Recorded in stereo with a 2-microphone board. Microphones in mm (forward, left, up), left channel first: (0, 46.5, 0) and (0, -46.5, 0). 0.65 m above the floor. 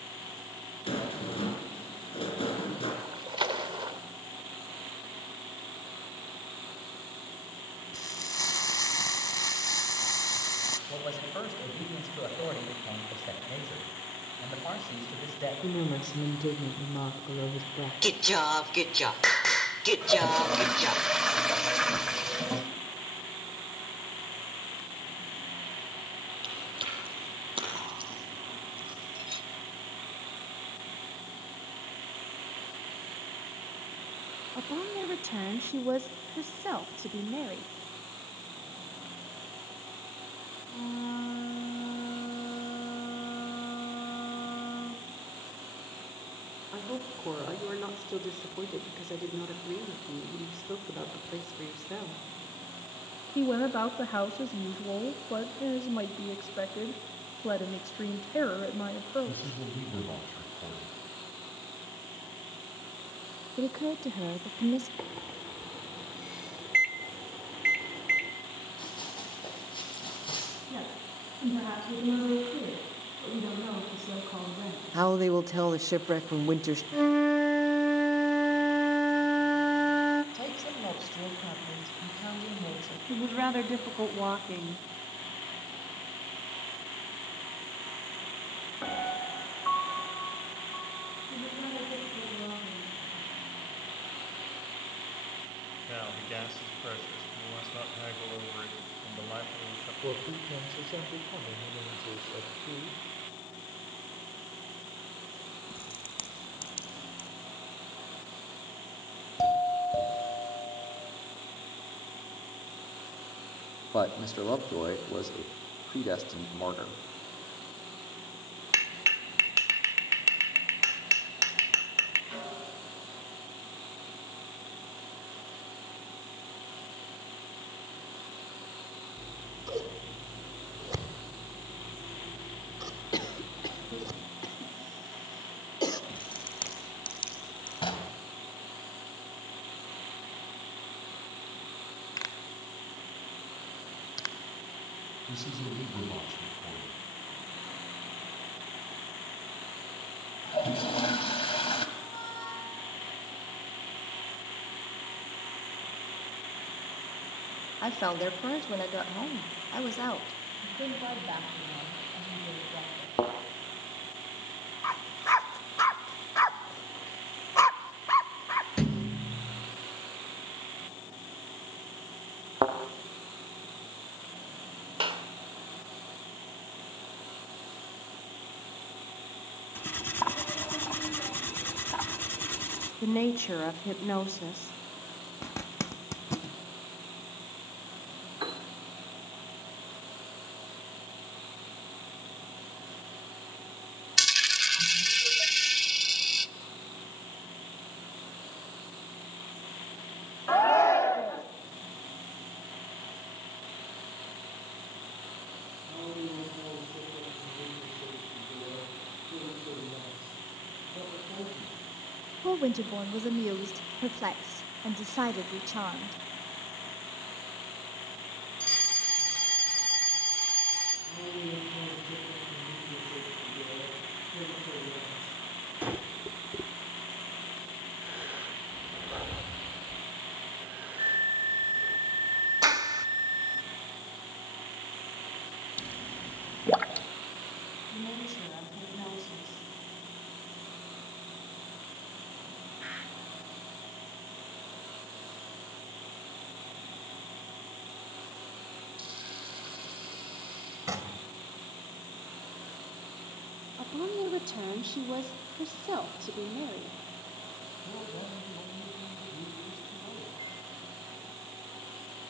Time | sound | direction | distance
0.9 | a rattle | 75° left (ahead or behind) | 4.5 m
3.0 | a splash | 60° right (ahead or behind) | 1.8 m
7.9 | frying | 40° left (ahead or behind) | 1.9 m
10.9 | a man speaking | 40° left (ahead or behind) | 4.5 m
15.6 | a woman speaking | 50° left (ahead or behind) | 1.4 m
18.0 | singing | 5° left (ahead or behind) | 0.9 m
20.0 | a toilet flushing | 5° right (ahead or behind) | 1.0 m
26.4 | chewing | 75° right (ahead or behind) | 8.5 m
29.1 | a clink | 65° right (ahead or behind) | 1.8 m
34.5 | a woman speaking | 25° right (ahead or behind) | 0.7 m
40.7 | a flute | 50° left (ahead or behind) | 3.5 m
46.7 | a woman speaking | 5° right (ahead or behind) | 2 m
53.4 | a woman speaking | 30° left (ahead or behind) | 0.9 m
59.3 | a man speaking | 20° left (ahead or behind) | 3.5 m
63.6 | a woman speaking | 40° right (ahead or behind) | 0.6 m
65.0 | a microwave | 10° right (ahead or behind) | 1.4 m
68.8 | running footsteps | 55° left (ahead or behind) | 9.5 m
70.7 | a woman speaking | 40° right (ahead or behind) | 4.5 m
74.9 | a man speaking | 40° right (ahead or behind) | 0.6 m
76.9 | a flute | 5° right (ahead or behind) | 0.7 m
80.3 | a woman speaking | 45° left (ahead or behind) | 3.5 m
83.1 | a woman speaking | 20° right (ahead or behind) | 1.3 m
88.8 | a piano | 15° left (ahead or behind) | 4.5 m
91.3 | a woman speaking | 80° left | 8.5 m
95.9 | a man speaking | 5° left (ahead or behind) | 2.5 m
100.0 | a man speaking | 70° right (ahead or behind) | 1.9 m
105.7 | a crack | 75° left (ahead or behind) | 3 m
109.4 | a doorbell | 35° left (ahead or behind) | 5 m
113.9 | a man speaking | 45° left (ahead or behind) | 1.6 m
118.7 | a clap | 35° right (ahead or behind) | 1.6 m
122.3 | a snare drum | 10° right (ahead or behind) | 10 m
129.2 | scissors | 45° right (ahead or behind) | 2.5 m
133.1 | a cough | 45° left (ahead or behind) | 1.7 m
136.1 | a crack | 65° left (ahead or behind) | 4.5 m
137.8 | knocking | 65° left (ahead or behind) | 3 m
142.2 | a pop | 45° left (ahead or behind) | 1.8 m
145.3 | a man speaking | 5° right (ahead or behind) | 4.5 m
150.4 | a toilet flushing | 80° left | 1.9 m
152.0 | a squeak | 60° left (ahead or behind) | 5.5 m
157.8 | a woman speaking | 40° left (ahead or behind) | 1.4 m
160.6 | a woman speaking | 65° right (ahead or behind) | 4 m
163.2 | a thud | 80° left | 2.5 m
164.8 | a dog barking | 35° left (ahead or behind) | 0.9 m
168.8 | a thud | 10° left (ahead or behind) | 5.5 m
172.6 | a thud | 65° right (ahead or behind) | 3.5 m
175.0 | a clap | 70° right (ahead or behind) | 1.8 m
179.8 | cutlery clinking | 20° left (ahead or behind) | 0.6 m
183.0 | a woman speaking | 25° left (ahead or behind) | 1.1 m
185.4 | a zipper | 30° left (ahead or behind) | 0.7 m
188.4 | a piano | 60° right (ahead or behind) | 1.8 m
194.2 | a dropped coin | centre (ahead or behind) | 0.5 m
200.5 | a shout | 30° left (ahead or behind) | 1.3 m
205.9 | a man speaking | 80° right | 10 m
212.4 | a woman speaking | 35° right (ahead or behind) | 0.7 m
218.6 | a fire alarm | 15° left (ahead or behind) | 3 m
221.1 | a man speaking | 80° left | 8.5 m
225.8 | breathing | 15° right (ahead or behind) | 0.8 m
231.0 | a flute | 75° right (ahead or behind) | 1.3 m
232.6 | a clap | 45° right (ahead or behind) | 0.9 m
235.8 | a pop | 15° left (ahead or behind) | 0.8 m
237.9 | a woman speaking | 40° left (ahead or behind) | 5 m
242.8 | a bird | 15° right (ahead or behind) | 2.5 m
249.0 | a dropped coin | 70° right (ahead or behind) | 7 m
250.9 | knocking | 35° right (ahead or behind) | 2.5 m
253.8 | a woman speaking | 55° right (ahead or behind) | 1.5 m
257.9 | a man speaking | 80° left | 4 m
260.4 | a microwave | 70° right (ahead or behind) | 2.5 m